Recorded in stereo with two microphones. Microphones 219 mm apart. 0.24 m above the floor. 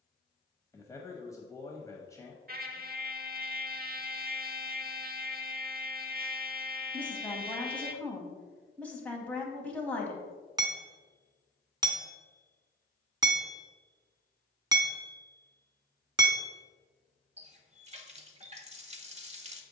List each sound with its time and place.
0.7 s a man speaking: 15° left (ahead or behind), 1.0 m
2.5 s a trumpet: 45° right (ahead or behind), 0.5 m
6.9 s a woman speaking: 5° left (ahead or behind), 1.4 m
10.6 s hammering: 20° right (ahead or behind), 0.7 m
17.4 s a running tap: 30° right (ahead or behind), 0.8 m